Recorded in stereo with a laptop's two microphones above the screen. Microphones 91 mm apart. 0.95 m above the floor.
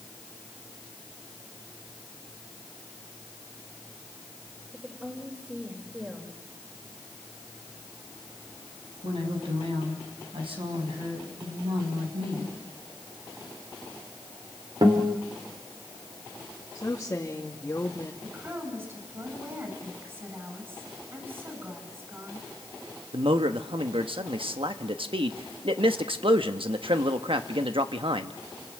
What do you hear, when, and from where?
4.7 s a woman speaking: 15° right (ahead or behind), 4.5 m
9.0 s a woman speaking: 75° right (ahead or behind), 5.5 m
14.8 s a guitar: 55° right (ahead or behind), 3.5 m
16.8 s a woman speaking: 30° left (ahead or behind), 1.8 m
18.2 s a woman speaking: 30° right (ahead or behind), 9.5 m
23.1 s a man speaking: 70° right (ahead or behind), 1.3 m